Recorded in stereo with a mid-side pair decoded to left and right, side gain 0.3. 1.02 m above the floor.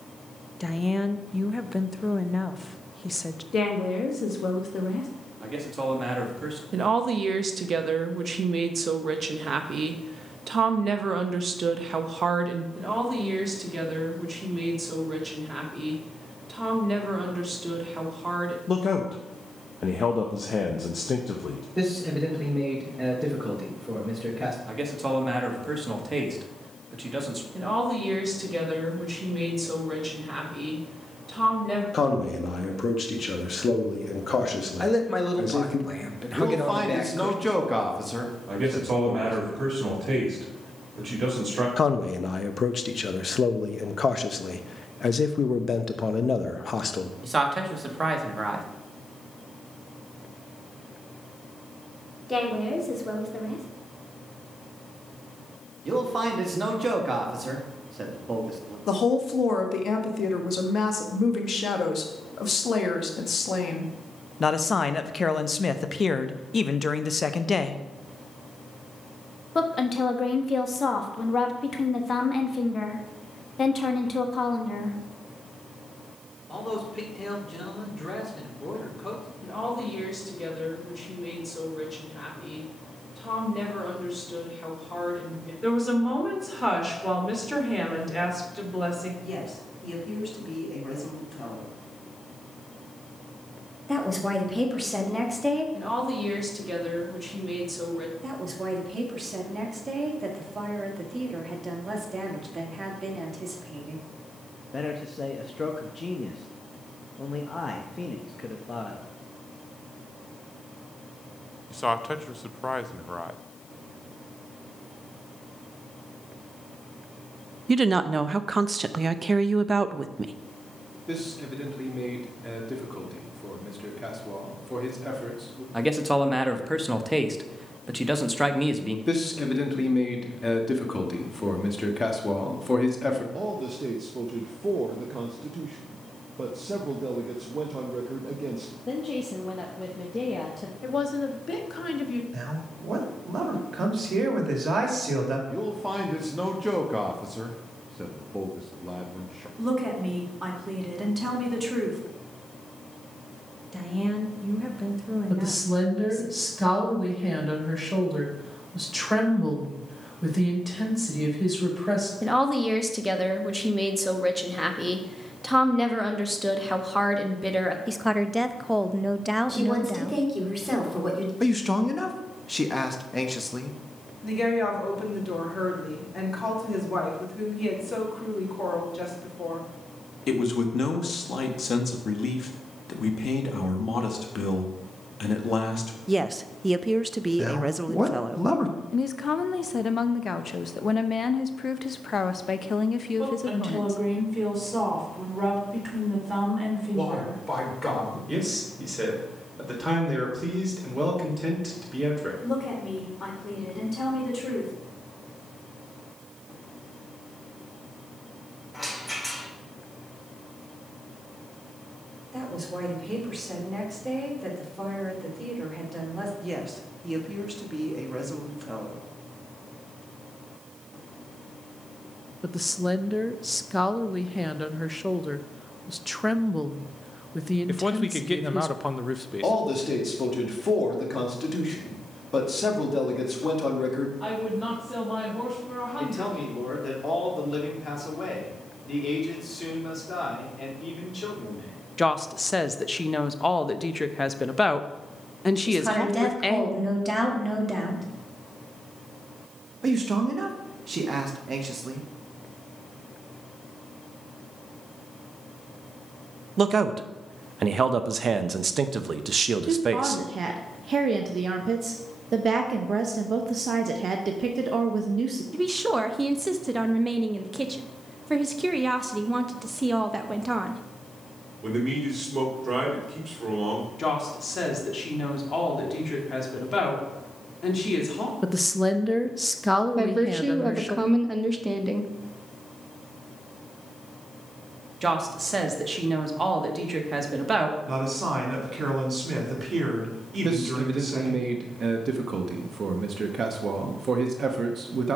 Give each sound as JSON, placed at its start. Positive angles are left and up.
{"t": 0.6, "sound": "a woman speaking", "azimuth_deg": 20, "distance_m": 0.7}
{"t": 3.5, "sound": "a woman speaking", "azimuth_deg": 65, "distance_m": 1.2}
{"t": 5.4, "sound": "a man speaking", "azimuth_deg": -45, "distance_m": 1.8}
{"t": 6.7, "sound": "a woman speaking", "azimuth_deg": -70, "distance_m": 0.8}
{"t": 12.8, "sound": "a woman speaking", "azimuth_deg": -30, "distance_m": 1.8}
{"t": 18.7, "sound": "a man speaking", "azimuth_deg": 55, "distance_m": 0.8}
{"t": 21.8, "sound": "a man speaking", "azimuth_deg": 0, "distance_m": 3.5}
{"t": 24.7, "sound": "a man speaking", "azimuth_deg": -35, "distance_m": 1.8}
{"t": 27.5, "sound": "a woman speaking", "azimuth_deg": -10, "distance_m": 4.0}
{"t": 31.9, "sound": "a man speaking", "azimuth_deg": 60, "distance_m": 1.4}
{"t": 34.8, "sound": "a man speaking", "azimuth_deg": 15, "distance_m": 1.3}
{"t": 36.3, "sound": "a man speaking", "azimuth_deg": 0, "distance_m": 1.4}
{"t": 38.5, "sound": "a man speaking", "azimuth_deg": -60, "distance_m": 2.0}
{"t": 41.8, "sound": "a man speaking", "azimuth_deg": 55, "distance_m": 0.8}
{"t": 47.2, "sound": "a man speaking", "azimuth_deg": -45, "distance_m": 1.5}
{"t": 52.3, "sound": "a woman speaking", "azimuth_deg": 20, "distance_m": 2.5}
{"t": 55.9, "sound": "a man speaking", "azimuth_deg": -55, "distance_m": 1.7}
{"t": 58.9, "sound": "a woman speaking", "azimuth_deg": 70, "distance_m": 1.2}
{"t": 64.4, "sound": "a man speaking", "azimuth_deg": 50, "distance_m": 0.7}
{"t": 69.5, "sound": "a woman speaking", "azimuth_deg": 50, "distance_m": 1.3}
{"t": 76.5, "sound": "a man speaking", "azimuth_deg": 15, "distance_m": 3.0}
{"t": 79.4, "sound": "a woman speaking", "azimuth_deg": 15, "distance_m": 3.0}
{"t": 85.6, "sound": "a woman speaking", "azimuth_deg": 5, "distance_m": 2.5}
{"t": 89.2, "sound": "a woman speaking", "azimuth_deg": 40, "distance_m": 3.0}
{"t": 93.9, "sound": "a woman speaking", "azimuth_deg": 5, "distance_m": 1.8}
{"t": 95.7, "sound": "a woman speaking", "azimuth_deg": -5, "distance_m": 2.5}
{"t": 98.2, "sound": "a woman speaking", "azimuth_deg": -50, "distance_m": 1.9}
{"t": 104.7, "sound": "a man speaking", "azimuth_deg": 40, "distance_m": 0.9}
{"t": 111.7, "sound": "a man speaking", "azimuth_deg": 15, "distance_m": 0.6}
{"t": 117.7, "sound": "a woman speaking", "azimuth_deg": -50, "distance_m": 0.5}
{"t": 121.1, "sound": "a man speaking", "azimuth_deg": -5, "distance_m": 2.0}
{"t": 125.7, "sound": "a man speaking", "azimuth_deg": -10, "distance_m": 0.9}
{"t": 129.1, "sound": "a man speaking", "azimuth_deg": 30, "distance_m": 1.4}
{"t": 133.3, "sound": "a man speaking", "azimuth_deg": -50, "distance_m": 0.8}
{"t": 138.9, "sound": "a woman speaking", "azimuth_deg": 35, "distance_m": 1.1}
{"t": 140.8, "sound": "a woman speaking", "azimuth_deg": 60, "distance_m": 1.3}
{"t": 142.3, "sound": "a man speaking", "azimuth_deg": -70, "distance_m": 1.7}
{"t": 145.5, "sound": "a man speaking", "azimuth_deg": -5, "distance_m": 0.9}
{"t": 149.6, "sound": "a woman speaking", "azimuth_deg": -25, "distance_m": 2.0}
{"t": 153.7, "sound": "a woman speaking", "azimuth_deg": -10, "distance_m": 1.2}
{"t": 155.3, "sound": "a woman speaking", "azimuth_deg": 5, "distance_m": 3.5}
{"t": 162.2, "sound": "a woman speaking", "azimuth_deg": -5, "distance_m": 1.2}
{"t": 167.9, "sound": "a woman speaking", "azimuth_deg": -5, "distance_m": 0.7}
{"t": 169.5, "sound": "a woman speaking", "azimuth_deg": 5, "distance_m": 2.5}
{"t": 171.4, "sound": "a man speaking", "azimuth_deg": 20, "distance_m": 1.0}
{"t": 174.2, "sound": "a woman speaking", "azimuth_deg": 35, "distance_m": 2.5}
{"t": 180.3, "sound": "a man speaking", "azimuth_deg": 60, "distance_m": 1.2}
{"t": 186.1, "sound": "a woman speaking", "azimuth_deg": -25, "distance_m": 0.5}
{"t": 187.4, "sound": "a man speaking", "azimuth_deg": 5, "distance_m": 1.0}
{"t": 188.9, "sound": "a woman speaking", "azimuth_deg": 55, "distance_m": 0.6}
{"t": 193.2, "sound": "a woman speaking", "azimuth_deg": -25, "distance_m": 2.5}
{"t": 196.9, "sound": "a man speaking", "azimuth_deg": 15, "distance_m": 3.5}
{"t": 198.3, "sound": "a man speaking", "azimuth_deg": -15, "distance_m": 3.5}
{"t": 202.4, "sound": "a woman speaking", "azimuth_deg": 45, "distance_m": 2.5}
{"t": 208.7, "sound": "a rattle", "azimuth_deg": 0, "distance_m": 4.0}
{"t": 212.3, "sound": "a woman speaking", "azimuth_deg": -20, "distance_m": 3.5}
{"t": 216.4, "sound": "a woman speaking", "azimuth_deg": -15, "distance_m": 1.8}
{"t": 222.4, "sound": "a woman speaking", "azimuth_deg": 5, "distance_m": 0.6}
{"t": 227.7, "sound": "a man speaking", "azimuth_deg": 25, "distance_m": 0.7}
{"t": 229.4, "sound": "a man speaking", "azimuth_deg": 40, "distance_m": 1.9}
{"t": 234.2, "sound": "a woman speaking", "azimuth_deg": 10, "distance_m": 2.0}
{"t": 236.0, "sound": "a man speaking", "azimuth_deg": 40, "distance_m": 3.0}
{"t": 242.0, "sound": "a woman speaking", "azimuth_deg": 25, "distance_m": 0.6}
{"t": 245.7, "sound": "a woman speaking", "azimuth_deg": -15, "distance_m": 2.0}
{"t": 249.8, "sound": "a man speaking", "azimuth_deg": -55, "distance_m": 1.0}
{"t": 256.6, "sound": "a man speaking", "azimuth_deg": -65, "distance_m": 0.6}
{"t": 259.6, "sound": "a woman speaking", "azimuth_deg": -70, "distance_m": 0.7}
{"t": 265.5, "sound": "a woman speaking", "azimuth_deg": -30, "distance_m": 0.6}
{"t": 271.6, "sound": "a man speaking", "azimuth_deg": -50, "distance_m": 2.5}
{"t": 274.0, "sound": "a woman speaking", "azimuth_deg": 50, "distance_m": 1.8}
{"t": 278.4, "sound": "a woman speaking", "azimuth_deg": 5, "distance_m": 0.8}
{"t": 280.0, "sound": "a woman speaking", "azimuth_deg": -20, "distance_m": 1.0}
{"t": 285.0, "sound": "a woman speaking", "azimuth_deg": -45, "distance_m": 1.5}
{"t": 287.9, "sound": "a man speaking", "azimuth_deg": -60, "distance_m": 2.5}
{"t": 290.4, "sound": "a man speaking", "azimuth_deg": -65, "distance_m": 0.9}